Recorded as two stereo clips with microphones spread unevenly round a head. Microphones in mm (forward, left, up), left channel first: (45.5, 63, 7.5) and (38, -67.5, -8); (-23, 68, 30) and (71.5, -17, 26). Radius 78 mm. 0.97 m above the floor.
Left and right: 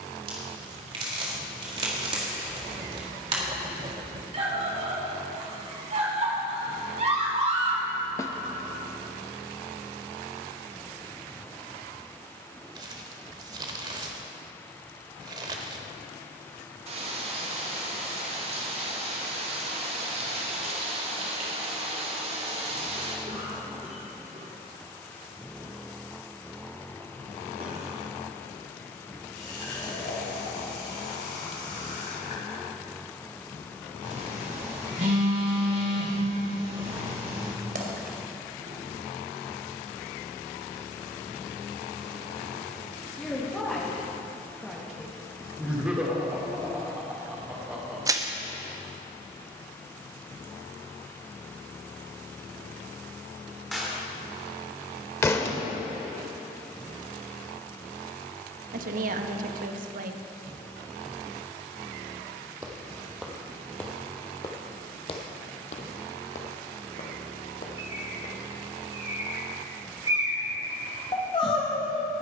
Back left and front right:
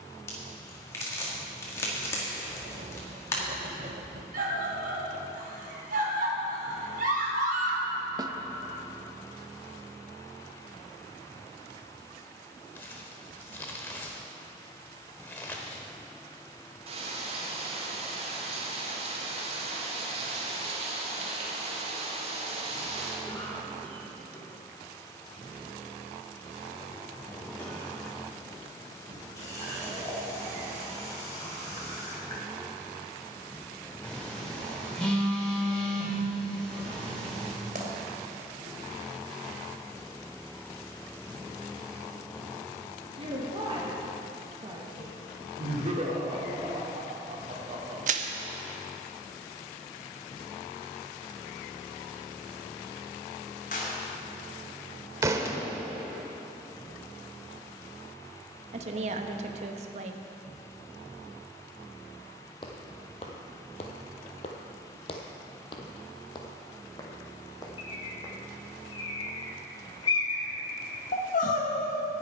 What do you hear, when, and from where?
0.3 s a crack: 150° right, 1.7 m
2.5 s writing: 40° right, 0.9 m
4.3 s a scream: 60° right, 4 m
8.2 s a snare drum: 20° left, 0.6 m
12.8 s crumpling: 150° right, 0.8 m
16.9 s frying: 75° right, 1.6 m
23.3 s a cough: 145° right, 3 m
29.4 s a running tap: 75° left, 4 m
34.0 s a phone buzzing: 140° right, 2.5 m
37.8 s a splash: 80° right, 2 m
43.2 s a woman speaking: straight ahead, 1.6 m
45.6 s laughter: 10° right, 2 m
48.1 s crushing: 30° right, 1.0 m
53.7 s a clap: 175° left, 1.8 m
55.2 s a thud: 25° left, 1.2 m
58.7 s a woman speaking: 85° right, 0.8 m
62.6 s footsteps: 170° right, 1.5 m; by 68.4 s 75° left, 3 m
67.8 s a bird: 160° right, 1.1 m
71.1 s crying: 150° left, 1.4 m